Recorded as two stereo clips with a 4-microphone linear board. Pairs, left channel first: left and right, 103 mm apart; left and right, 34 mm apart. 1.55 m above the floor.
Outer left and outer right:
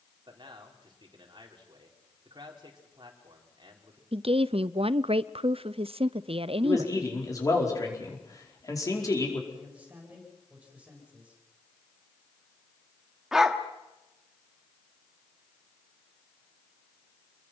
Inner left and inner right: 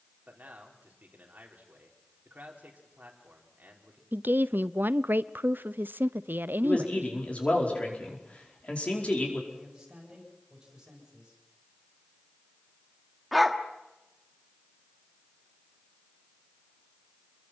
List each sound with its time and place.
0.3 s a man speaking: 45° right (ahead or behind), 4 m
4.1 s a woman speaking: 65° right (ahead or behind), 0.6 m
6.6 s a man speaking: 35° left (ahead or behind), 5 m
9.5 s a man speaking: 15° right (ahead or behind), 9 m
13.3 s a dog barking: 5° right (ahead or behind), 1.3 m